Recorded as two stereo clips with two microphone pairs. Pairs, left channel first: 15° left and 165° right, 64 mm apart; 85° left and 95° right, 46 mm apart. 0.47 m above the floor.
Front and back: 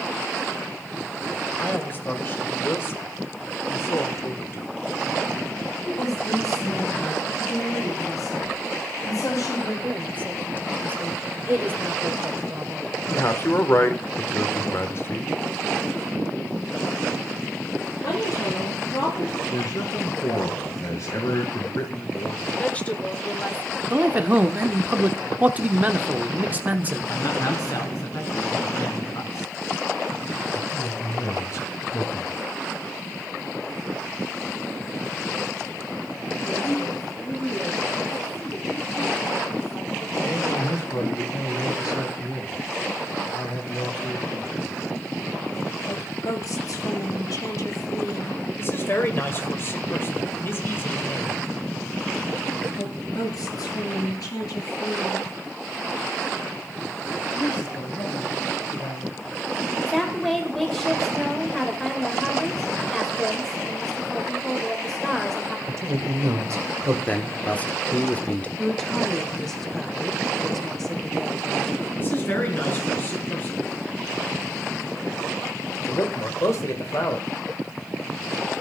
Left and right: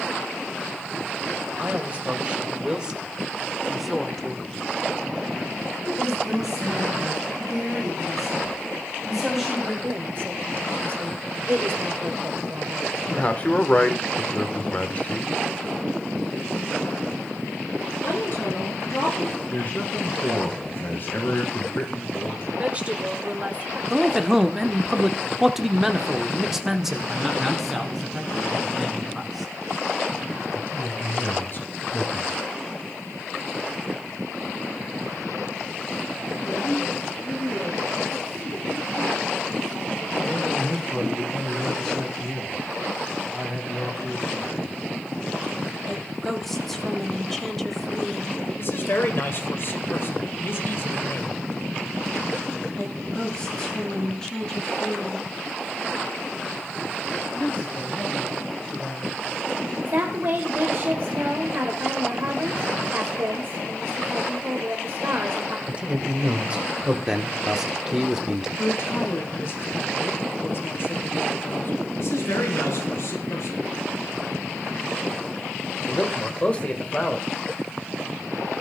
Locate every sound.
1.6 s a woman speaking: 40° right, 2.5 m; by 4.7 s 25° left, 1.4 m
5.8 s a woman speaking: 10° right, 9.5 m
9.8 s a woman speaking: 115° right, 2 m
13.1 s a man speaking: 40° left, 1.4 m
18.0 s a woman speaking: 50° left, 9.5 m
19.5 s a man speaking: 45° left, 5.5 m
22.6 s a woman speaking: 45° right, 1.7 m
23.9 s a man speaking: 170° right, 0.9 m
27.1 s a man speaking: 10° right, 3.5 m
30.6 s a man speaking: 50° left, 2.5 m
36.5 s a woman speaking: 65° left, 9.5 m
40.2 s a man speaking: 5° left, 5 m
45.9 s a woman speaking: straight ahead, 2.0 m
48.6 s a man speaking: 60° left, 2.0 m
52.8 s a woman speaking: 10° left, 8.5 m
57.3 s a man speaking: 30° left, 3.5 m
59.8 s a woman speaking: 70° right, 1.9 m
65.7 s a man speaking: 155° right, 2 m
67.1 s a man speaking: 30° right, 1.0 m
68.6 s a woman speaking: 100° left, 1.7 m
72.0 s a man speaking: 70° left, 5.5 m
75.8 s a man speaking: 30° left, 2 m